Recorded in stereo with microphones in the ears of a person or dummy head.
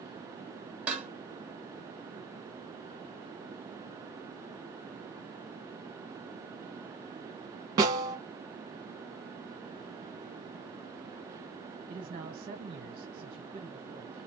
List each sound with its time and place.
0.9 s dishes clattering: 5° right (ahead or behind), 1.6 m
7.8 s a snare drum: 20° right (ahead or behind), 1.5 m
11.9 s a man speaking: 30° right (ahead or behind), 1.1 m